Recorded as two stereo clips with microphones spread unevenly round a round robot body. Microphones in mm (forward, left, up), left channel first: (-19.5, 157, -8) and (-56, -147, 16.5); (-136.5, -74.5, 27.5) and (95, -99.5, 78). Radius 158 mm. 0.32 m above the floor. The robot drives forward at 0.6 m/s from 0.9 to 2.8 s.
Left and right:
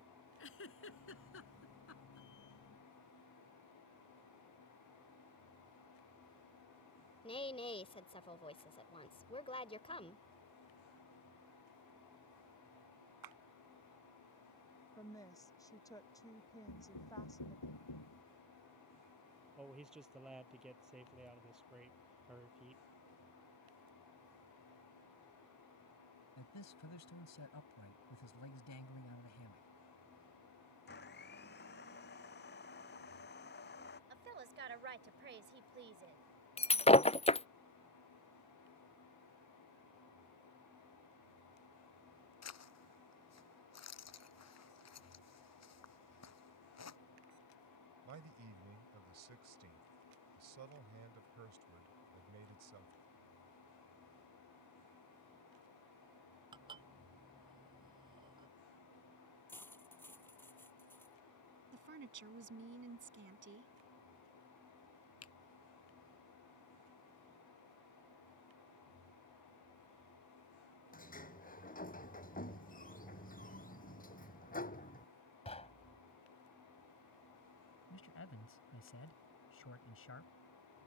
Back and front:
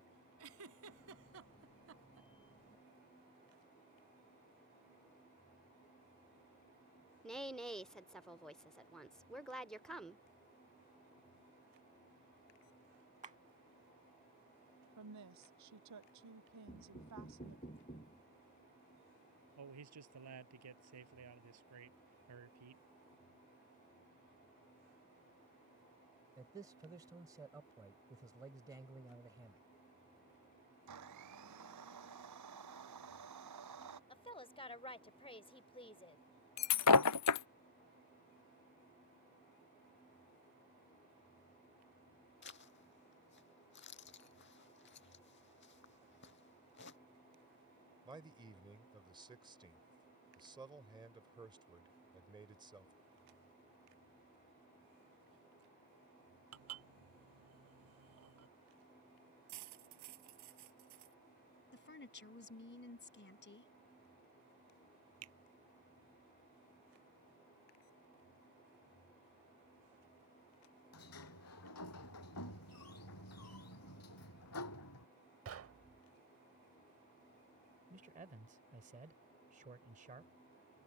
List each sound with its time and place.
0.4 s a giggle: 30° left; by 2.3 s 40° left
7.2 s a woman speaking: 120° left
13.2 s a clap: 70° right
15.0 s a woman speaking: 5° left
16.7 s knocking: 105° left
19.6 s a man speaking: 10° right
26.4 s a man speaking: 75° left
30.9 s a blender: 20° left
34.1 s a woman speaking: 145° right
36.6 s breaking glass: 155° left
42.4 s a zipper: 120° left
48.0 s a man speaking: 85° right
56.5 s dishes clattering: 20° right
59.5 s cutlery clinking: straight ahead
61.7 s a woman speaking: 150° right
65.2 s a finger snap: 35° left
70.9 s a sliding door: 145° left
75.5 s knocking: 15° left
77.9 s a man speaking: 55° left